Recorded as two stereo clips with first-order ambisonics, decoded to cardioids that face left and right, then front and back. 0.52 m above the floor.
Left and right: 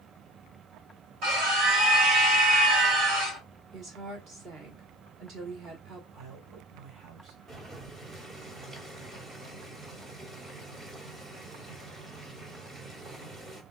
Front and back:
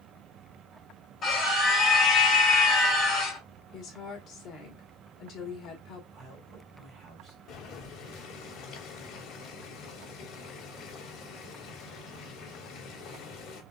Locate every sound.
1.2 s a scream: 70° right, 3 m
3.7 s a woman speaking: 45° right, 2.0 m
6.1 s a man speaking: 125° right, 3 m
7.5 s boiling: 35° right, 1.8 m